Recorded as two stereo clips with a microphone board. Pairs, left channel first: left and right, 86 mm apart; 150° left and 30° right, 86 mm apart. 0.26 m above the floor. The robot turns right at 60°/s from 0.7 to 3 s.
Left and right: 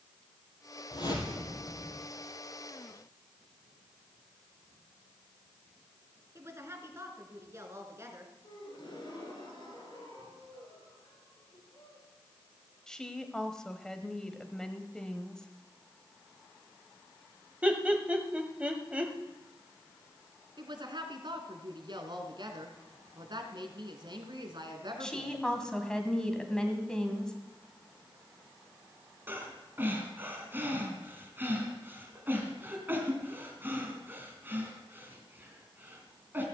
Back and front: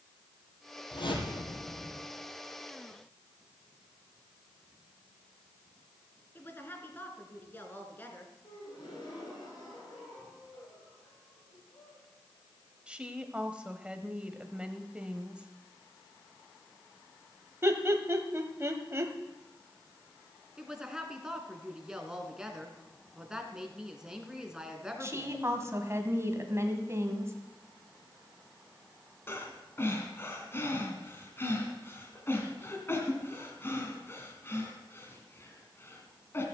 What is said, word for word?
It was a happy thought for you to yell all together. She also had need of many things. It was a happy thought for you to yell all together, but that made me as angry as I have ever she been. She also had need of many things.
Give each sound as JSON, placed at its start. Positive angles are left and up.
{"t": 0.9, "sound": "a whoosh", "azimuth_deg": 120, "distance_m": 3.0}
{"t": 6.3, "sound": "a woman speaking", "azimuth_deg": -145, "distance_m": 2.5}
{"t": 8.4, "sound": "a gasp", "azimuth_deg": 115, "distance_m": 5.0}
{"t": 12.9, "sound": "a woman speaking", "azimuth_deg": 25, "distance_m": 1.2}
{"t": 17.6, "sound": "laughter", "azimuth_deg": -30, "distance_m": 1.0}
{"t": 20.6, "sound": "a woman speaking", "azimuth_deg": -110, "distance_m": 2.5}
{"t": 25.0, "sound": "a woman speaking", "azimuth_deg": 10, "distance_m": 2.0}
{"t": 29.3, "sound": "breathing", "azimuth_deg": -155, "distance_m": 2.5}